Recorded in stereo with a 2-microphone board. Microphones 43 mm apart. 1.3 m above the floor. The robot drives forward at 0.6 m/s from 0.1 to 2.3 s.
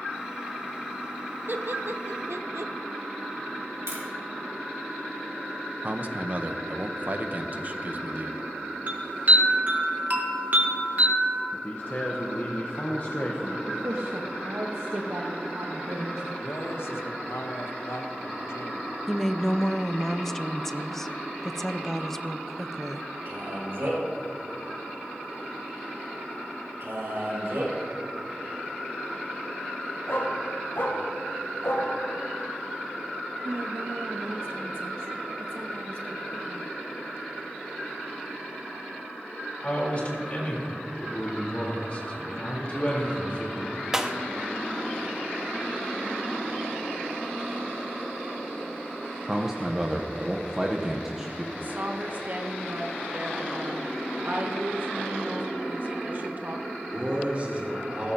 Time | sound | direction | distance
1.5 | laughter | 55° right (ahead or behind) | 0.9 m
3.9 | tapping | 80° right | 3 m
5.8 | a man speaking | 40° right (ahead or behind) | 0.9 m
8.9 | a chime | 45° right (ahead or behind) | 1.8 m
11.5 | a man speaking | 50° left (ahead or behind) | 1.1 m
13.7 | a woman speaking | 80° right | 1.2 m
16.4 | a man speaking | 75° left (ahead or behind) | 1.4 m
19.1 | a woman speaking | 10° left (ahead or behind) | 0.5 m
23.2 | a man speaking | 70° right (ahead or behind) | 5 m
30.1 | a dog barking | 75° left (ahead or behind) | 2.5 m
33.5 | a woman speaking | 65° right (ahead or behind) | 0.6 m
39.6 | a man speaking | 35° left (ahead or behind) | 3.5 m
43.9 | breaking glass | 10° right (ahead or behind) | 1.0 m
49.3 | a man speaking | 15° right (ahead or behind) | 0.9 m
51.5 | a woman speaking | 45° right (ahead or behind) | 1.8 m
56.9 | a man speaking | 35° right (ahead or behind) | 4.5 m